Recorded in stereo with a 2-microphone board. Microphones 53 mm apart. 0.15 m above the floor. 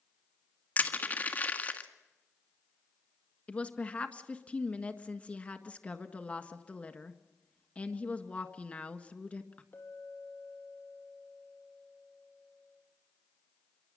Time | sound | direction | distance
0.8 | crushing | 35° left (ahead or behind) | 1.6 m
3.5 | a woman speaking | 25° left (ahead or behind) | 1.5 m
9.7 | a clink | 45° left (ahead or behind) | 4 m